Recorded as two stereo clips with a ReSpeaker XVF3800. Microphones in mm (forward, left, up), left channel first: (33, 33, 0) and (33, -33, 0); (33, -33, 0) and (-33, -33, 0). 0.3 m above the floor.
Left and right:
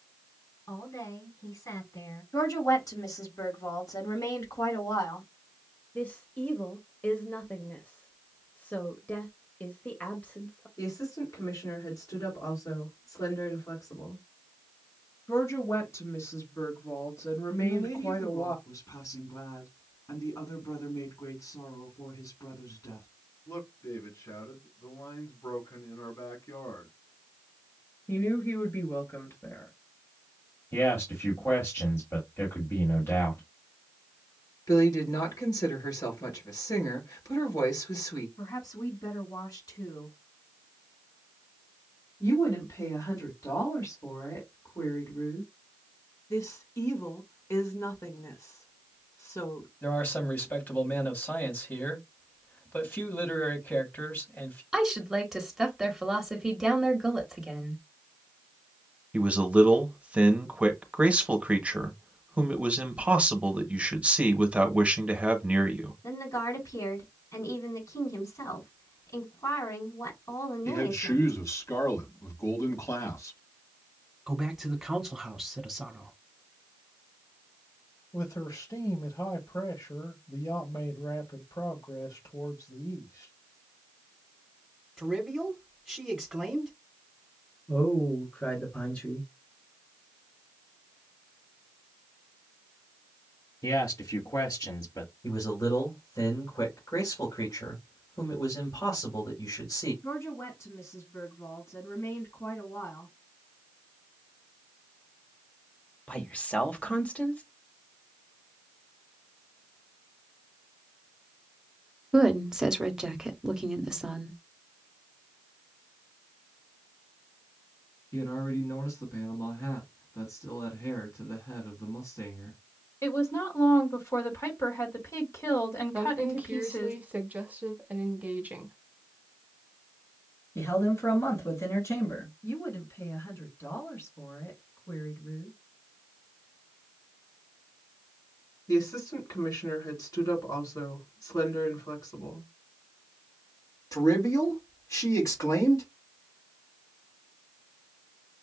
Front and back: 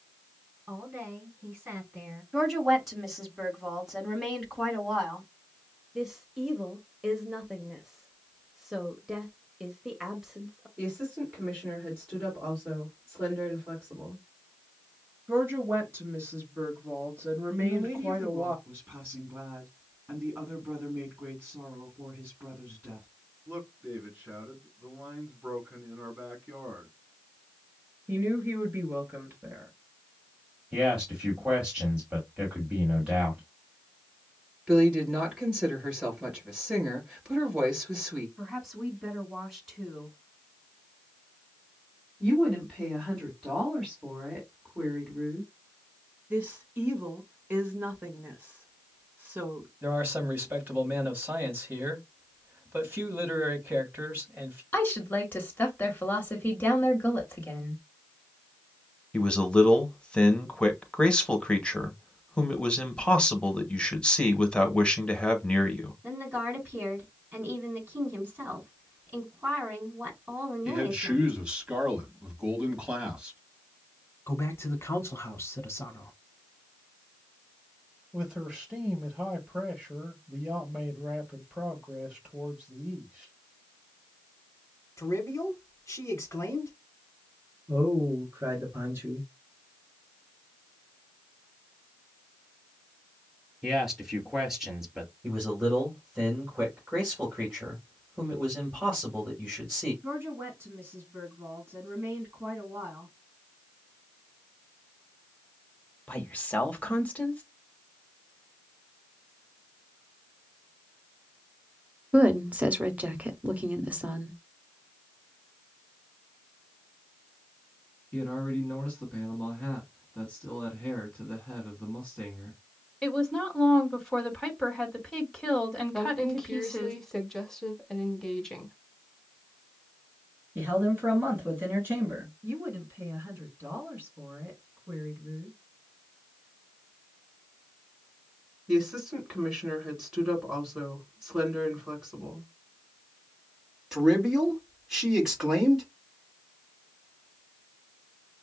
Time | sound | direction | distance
0.7 | a woman speaking | 115° left | 4.5 m
2.3 | a woman speaking | 95° left | 1.9 m
6.0 | a woman speaking | 105° left | 0.9 m
10.8 | a woman speaking | 105° left | 3 m
15.3 | a woman speaking | 125° left | 3 m
17.6 | a woman speaking | 120° left | 4 m
23.5 | a man speaking | 120° left | 4 m
28.1 | a woman speaking | 130° left | 3 m
30.7 | a man speaking | 115° left | 1.9 m
34.7 | a woman speaking | 105° left | 3.5 m
38.4 | a woman speaking | 95° left | 3 m
42.2 | a woman speaking | 95° left | 2.5 m
46.3 | a woman speaking | 120° left | 2 m
49.8 | a man speaking | 135° left | 2 m
54.7 | a woman speaking | 10° right | 1.6 m
59.1 | a man speaking | 50° right | 1.0 m
66.0 | a woman speaking | 120° left | 4.5 m
70.7 | a man speaking | 110° left | 1.7 m
74.3 | a man speaking | 5° right | 1.3 m
78.1 | a man speaking | 110° left | 4.5 m
85.0 | a man speaking | straight ahead | 1.3 m
87.7 | a man speaking | 150° left | 2.0 m
93.6 | a man speaking | 100° left | 4.5 m
95.2 | a man speaking | 105° left | 4 m
100.0 | a woman speaking | 130° left | 2.5 m
106.1 | a woman speaking | 45° left | 1.1 m
112.1 | a woman speaking | 155° right | 0.9 m
118.1 | a man speaking | 75° left | 2 m
123.0 | a woman speaking | 80° left | 1.8 m
125.9 | a woman speaking | 75° right | 1.0 m
130.6 | a man speaking | 125° left | 3.5 m
132.4 | a woman speaking | 130° left | 3 m
138.7 | a woman speaking | 100° left | 3 m
143.9 | a man speaking | 95° left | 2 m